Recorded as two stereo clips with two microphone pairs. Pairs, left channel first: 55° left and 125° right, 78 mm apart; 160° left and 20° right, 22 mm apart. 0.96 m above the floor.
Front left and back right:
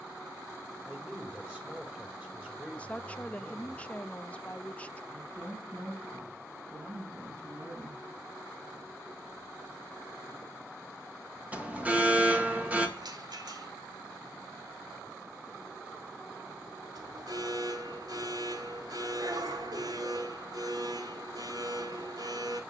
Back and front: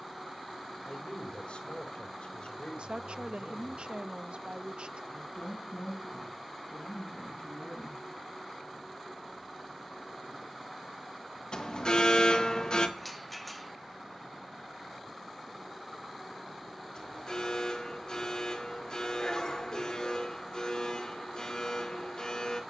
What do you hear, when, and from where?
0.8 s a man speaking: 165° left, 4.5 m
2.8 s a woman speaking: 15° right, 0.9 m
5.1 s a woman speaking: 175° right, 9.5 m
11.5 s an alarm: 170° left, 2 m
13.0 s a rattle: 110° right, 2 m
16.9 s an alarm: 150° right, 3 m